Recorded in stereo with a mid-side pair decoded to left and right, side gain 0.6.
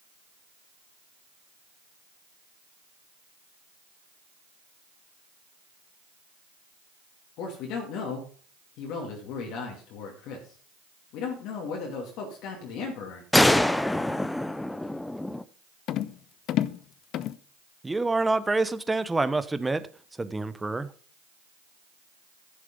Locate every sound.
7.4 s a man speaking: 70° left, 2.5 m
13.3 s a gunshot: 10° left, 0.6 m
15.9 s a rattle: 60° left, 0.6 m
17.8 s a man speaking: 10° right, 0.8 m